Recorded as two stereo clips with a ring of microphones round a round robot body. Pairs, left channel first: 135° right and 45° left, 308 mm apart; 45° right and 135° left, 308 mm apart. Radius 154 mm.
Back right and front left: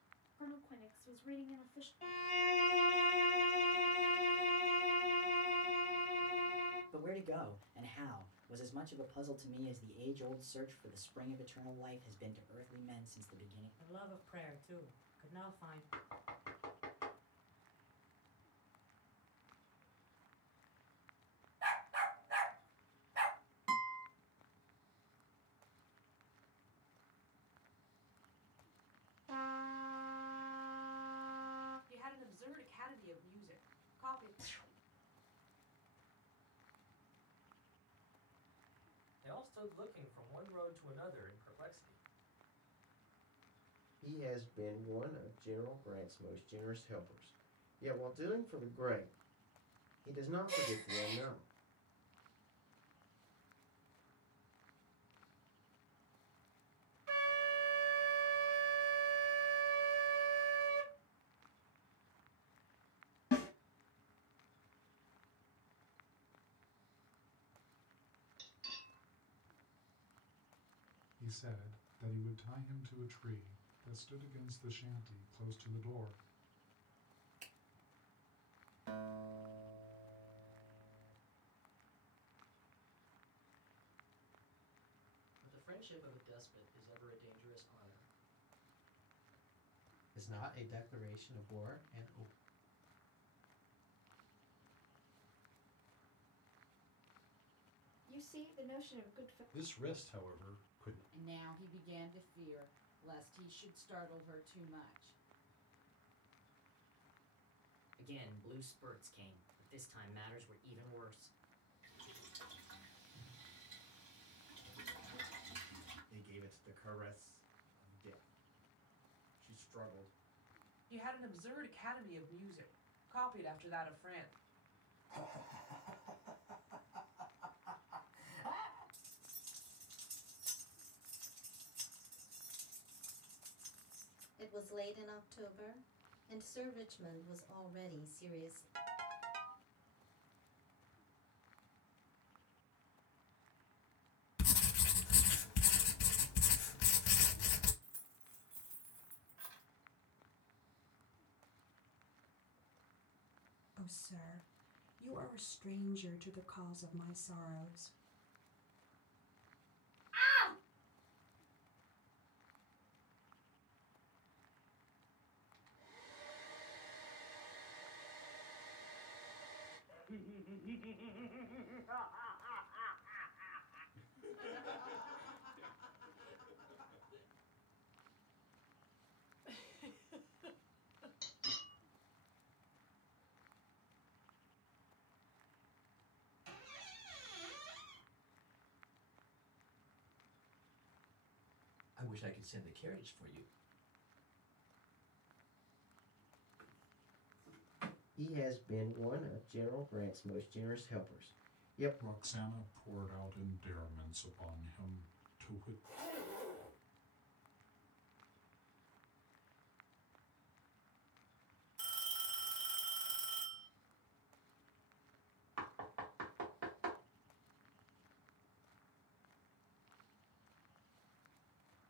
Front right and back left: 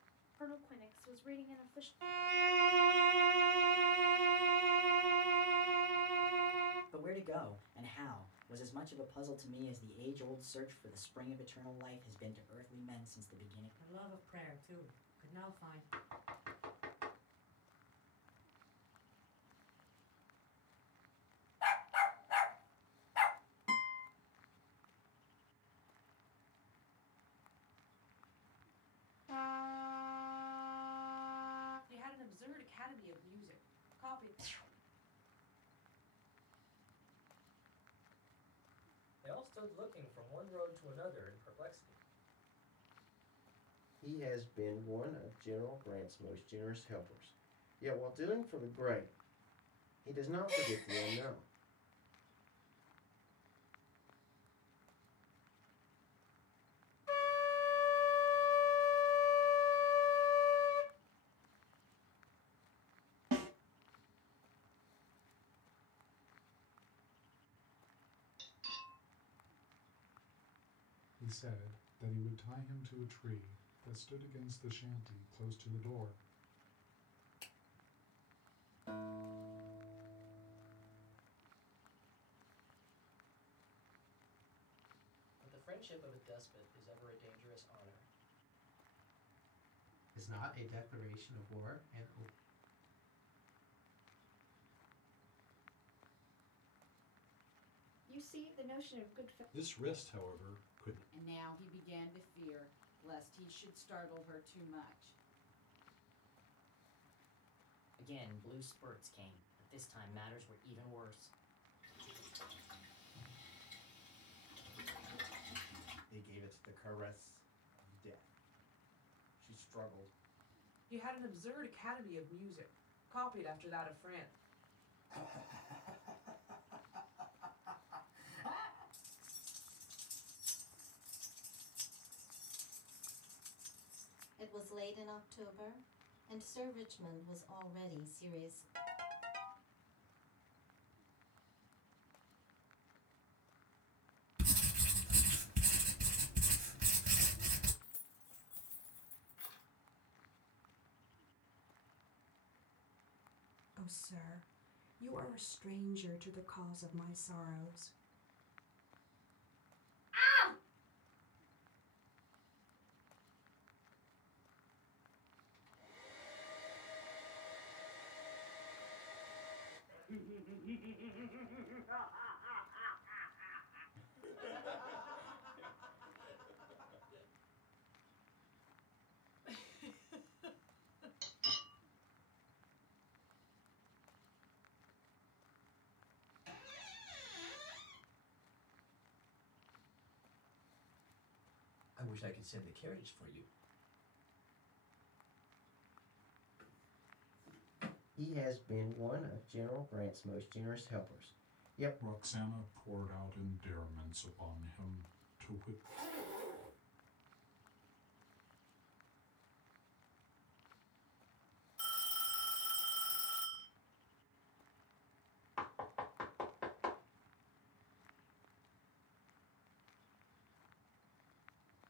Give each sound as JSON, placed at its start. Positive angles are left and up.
{"t": 0.4, "sound": "a woman speaking", "azimuth_deg": -140, "distance_m": 0.8}
{"t": 2.0, "sound": "a violin", "azimuth_deg": 155, "distance_m": 0.5}
{"t": 6.9, "sound": "a man speaking", "azimuth_deg": 25, "distance_m": 0.9}
{"t": 13.8, "sound": "a man speaking", "azimuth_deg": 135, "distance_m": 1.3}
{"t": 15.9, "sound": "knocking", "azimuth_deg": 150, "distance_m": 1.0}
{"t": 21.6, "sound": "a dog barking", "azimuth_deg": -15, "distance_m": 0.7}
{"t": 23.7, "sound": "a guitar", "azimuth_deg": 40, "distance_m": 1.2}
{"t": 29.3, "sound": "a trumpet", "azimuth_deg": 20, "distance_m": 0.7}
{"t": 31.9, "sound": "a woman speaking", "azimuth_deg": 60, "distance_m": 1.6}
{"t": 34.4, "sound": "a gunshot", "azimuth_deg": 140, "distance_m": 1.1}
{"t": 39.2, "sound": "a man speaking", "azimuth_deg": 55, "distance_m": 2.0}
{"t": 44.0, "sound": "a man speaking", "azimuth_deg": -15, "distance_m": 1.5}
{"t": 50.5, "sound": "a gasp", "azimuth_deg": 50, "distance_m": 1.8}
{"t": 57.1, "sound": "a flute", "azimuth_deg": 35, "distance_m": 0.9}
{"t": 63.3, "sound": "a snare drum", "azimuth_deg": 165, "distance_m": 0.6}
{"t": 68.4, "sound": "cutlery clinking", "azimuth_deg": 100, "distance_m": 0.8}
{"t": 71.2, "sound": "a man speaking", "azimuth_deg": 15, "distance_m": 2.0}
{"t": 77.4, "sound": "a finger snap", "azimuth_deg": 15, "distance_m": 0.7}
{"t": 78.9, "sound": "a guitar", "azimuth_deg": 60, "distance_m": 0.6}
{"t": 85.4, "sound": "a man speaking", "azimuth_deg": 40, "distance_m": 2.0}
{"t": 90.2, "sound": "a man speaking", "azimuth_deg": 135, "distance_m": 1.3}
{"t": 98.1, "sound": "a woman speaking", "azimuth_deg": 105, "distance_m": 0.9}
{"t": 99.5, "sound": "a man speaking", "azimuth_deg": -55, "distance_m": 0.9}
{"t": 101.1, "sound": "a woman speaking", "azimuth_deg": -25, "distance_m": 1.1}
{"t": 108.0, "sound": "a man speaking", "azimuth_deg": 25, "distance_m": 1.1}
{"t": 111.8, "sound": "boiling", "azimuth_deg": 50, "distance_m": 1.5}
{"t": 116.1, "sound": "a man speaking", "azimuth_deg": 35, "distance_m": 1.6}
{"t": 120.9, "sound": "a woman speaking", "azimuth_deg": 65, "distance_m": 1.7}
{"t": 125.1, "sound": "laughter", "azimuth_deg": 60, "distance_m": 2.0}
{"t": 128.9, "sound": "keys jangling", "azimuth_deg": 25, "distance_m": 1.5}
{"t": 134.4, "sound": "a woman speaking", "azimuth_deg": -120, "distance_m": 1.3}
{"t": 138.8, "sound": "a ringtone", "azimuth_deg": 75, "distance_m": 0.6}
{"t": 144.4, "sound": "writing", "azimuth_deg": -160, "distance_m": 0.5}
{"t": 147.8, "sound": "keys jangling", "azimuth_deg": 5, "distance_m": 1.1}
{"t": 153.8, "sound": "a woman speaking", "azimuth_deg": -105, "distance_m": 1.1}
{"t": 160.1, "sound": "a shout", "azimuth_deg": 70, "distance_m": 1.7}
{"t": 165.5, "sound": "a hair dryer", "azimuth_deg": 50, "distance_m": 1.1}
{"t": 169.9, "sound": "laughter", "azimuth_deg": 140, "distance_m": 0.8}
{"t": 173.9, "sound": "laughter", "azimuth_deg": -125, "distance_m": 0.8}
{"t": 179.4, "sound": "a giggle", "azimuth_deg": -55, "distance_m": 0.7}
{"t": 181.2, "sound": "cutlery clinking", "azimuth_deg": 150, "distance_m": 0.8}
{"t": 186.4, "sound": "a squeak", "azimuth_deg": 70, "distance_m": 1.1}
{"t": 192.0, "sound": "a man speaking", "azimuth_deg": 35, "distance_m": 1.7}
{"t": 196.6, "sound": "a drawer", "azimuth_deg": 75, "distance_m": 1.4}
{"t": 198.2, "sound": "a man speaking", "azimuth_deg": -160, "distance_m": 0.8}
{"t": 202.0, "sound": "a man speaking", "azimuth_deg": 100, "distance_m": 1.5}
{"t": 205.8, "sound": "a zipper", "azimuth_deg": 125, "distance_m": 0.8}
{"t": 211.8, "sound": "a phone ringing", "azimuth_deg": 50, "distance_m": 1.3}
{"t": 215.6, "sound": "knocking", "azimuth_deg": 45, "distance_m": 1.2}